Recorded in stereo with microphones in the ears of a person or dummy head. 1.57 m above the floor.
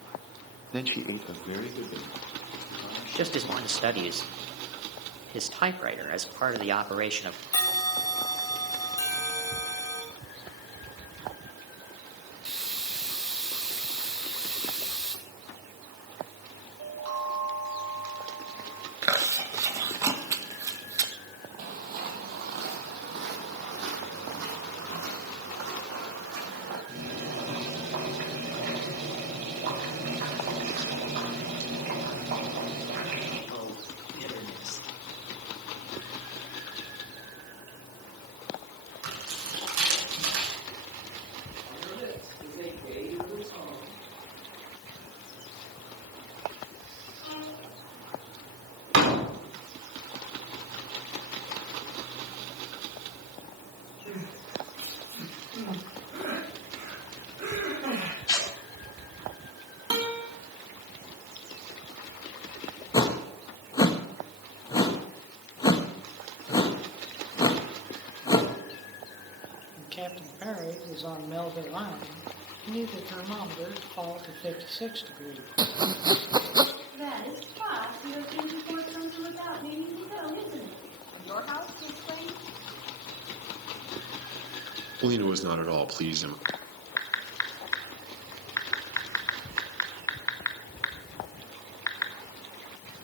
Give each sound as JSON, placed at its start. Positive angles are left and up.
{"t": 0.7, "sound": "a man speaking", "side_deg": -5, "distance_m": 0.6}
{"t": 3.2, "sound": "a man speaking", "side_deg": -40, "distance_m": 0.8}
{"t": 7.5, "sound": "a bell", "side_deg": 25, "distance_m": 2.5}
{"t": 12.4, "sound": "a hiss", "side_deg": 0, "distance_m": 1.3}
{"t": 16.8, "sound": "a chime", "side_deg": -85, "distance_m": 3.0}
{"t": 19.0, "sound": "chewing", "side_deg": -20, "distance_m": 1.6}
{"t": 21.6, "sound": "footsteps", "side_deg": -50, "distance_m": 3.0}
{"t": 26.9, "sound": "boiling", "side_deg": -65, "distance_m": 7.0}
{"t": 33.5, "sound": "a man speaking", "side_deg": 65, "distance_m": 3.5}
{"t": 39.0, "sound": "tearing paper", "side_deg": -75, "distance_m": 7.5}
{"t": 41.7, "sound": "a man speaking", "side_deg": -30, "distance_m": 4.5}
{"t": 47.2, "sound": "a violin", "side_deg": 70, "distance_m": 5.5}
{"t": 48.9, "sound": "a door slam", "side_deg": -65, "distance_m": 4.5}
{"t": 54.0, "sound": "crying", "side_deg": -35, "distance_m": 6.5}
{"t": 58.3, "sound": "tearing paper", "side_deg": 20, "distance_m": 5.5}
{"t": 59.9, "sound": "a guitar", "side_deg": -20, "distance_m": 3.0}
{"t": 62.9, "sound": "a whoosh", "side_deg": 30, "distance_m": 1.4}
{"t": 69.8, "sound": "a man speaking", "side_deg": 0, "distance_m": 2.0}
{"t": 75.6, "sound": "sawing", "side_deg": -20, "distance_m": 0.6}
{"t": 76.9, "sound": "a woman speaking", "side_deg": -10, "distance_m": 8.0}
{"t": 81.1, "sound": "a woman speaking", "side_deg": 30, "distance_m": 2.0}
{"t": 85.0, "sound": "a man speaking", "side_deg": -85, "distance_m": 0.8}
{"t": 86.5, "sound": "typing on a keyboard", "side_deg": 20, "distance_m": 1.1}